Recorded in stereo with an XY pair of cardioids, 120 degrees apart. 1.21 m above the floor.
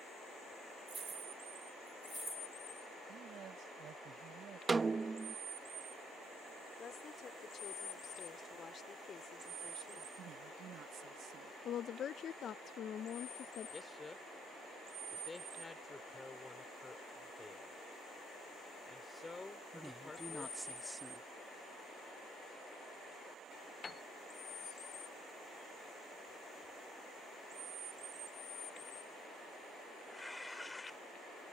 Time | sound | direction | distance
0.9 | keys jangling | 30° right | ?
3.1 | a man speaking | 50° right | ?
4.7 | a snare drum | 25° right | ?
6.8 | a woman speaking | 40° left | ?
10.2 | a woman speaking | 55° right | ?
11.7 | a woman speaking | 50° left | ?
13.7 | a man speaking | 20° left | ?
19.7 | a woman speaking | 5° right | ?
23.8 | a piano | 30° left | ?
30.0 | tearing paper | 10° left | ?